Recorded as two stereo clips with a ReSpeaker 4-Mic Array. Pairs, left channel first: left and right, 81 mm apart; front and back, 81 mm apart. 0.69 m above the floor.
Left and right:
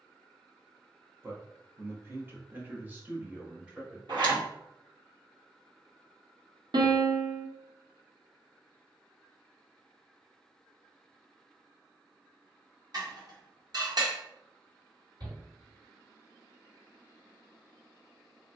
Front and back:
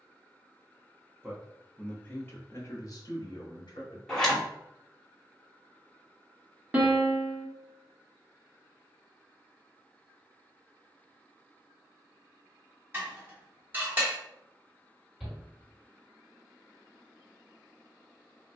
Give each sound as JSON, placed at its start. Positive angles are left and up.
{"t": 1.2, "sound": "a man speaking", "azimuth_deg": -115, "distance_m": 0.8}
{"t": 4.1, "sound": "a zipper", "azimuth_deg": -85, "distance_m": 1.0}
{"t": 6.7, "sound": "a piano", "azimuth_deg": -110, "distance_m": 0.7}
{"t": 12.9, "sound": "dishes clattering", "azimuth_deg": -120, "distance_m": 1.2}
{"t": 15.2, "sound": "a shout", "azimuth_deg": -95, "distance_m": 2.0}